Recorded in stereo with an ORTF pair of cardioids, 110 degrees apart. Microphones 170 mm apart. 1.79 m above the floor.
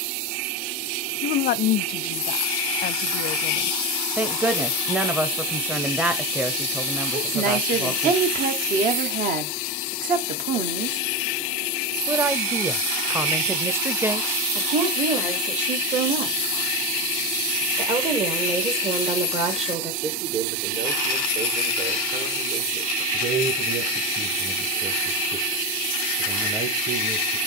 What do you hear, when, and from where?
1.2 s a woman speaking: 60° left, 0.6 m
4.2 s a woman speaking: 10° right, 0.8 m
7.1 s a woman speaking: 55° right, 1.4 m
12.1 s a man speaking: 15° right, 0.8 m
14.6 s a woman speaking: 50° right, 3 m
17.8 s a woman speaking: 40° right, 1.8 m
20.0 s a man speaking: 50° right, 2 m
23.1 s a man speaking: 35° right, 1.8 m